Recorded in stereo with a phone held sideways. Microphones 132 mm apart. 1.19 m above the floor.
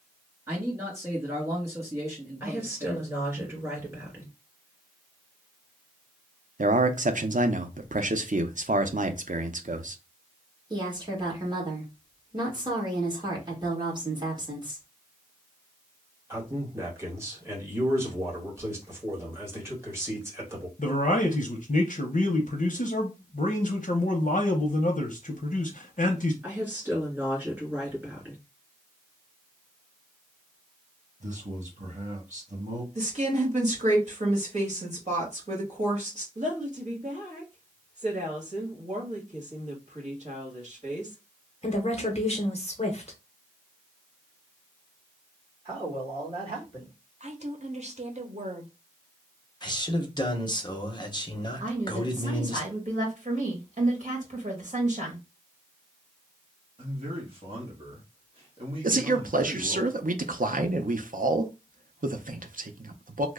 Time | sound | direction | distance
0.5 | a man speaking | 20° right (ahead or behind) | 2 m
2.4 | a woman speaking | 20° right (ahead or behind) | 2 m
6.6 | a man speaking | 70° right (ahead or behind) | 0.5 m
10.7 | a woman speaking | 35° right (ahead or behind) | 1.5 m
16.3 | a man speaking | 20° right (ahead or behind) | 1.4 m
20.8 | a man speaking | 75° left (ahead or behind) | 0.6 m
26.4 | a woman speaking | 15° right (ahead or behind) | 2.0 m
31.2 | a man speaking | 60° right (ahead or behind) | 1.5 m
33.0 | a woman speaking | 55° right (ahead or behind) | 1.7 m
36.4 | a woman speaking | 60° right (ahead or behind) | 1.7 m
41.6 | a woman speaking | 50° left (ahead or behind) | 0.7 m
45.6 | a man speaking | 40° right (ahead or behind) | 1.9 m
47.2 | a woman speaking | 55° right (ahead or behind) | 0.8 m
49.6 | a man speaking | 30° left (ahead or behind) | 0.8 m
51.6 | a woman speaking | 60° right (ahead or behind) | 1.5 m
56.8 | a man speaking | 45° right (ahead or behind) | 1.2 m
58.8 | a man speaking | 80° right | 0.5 m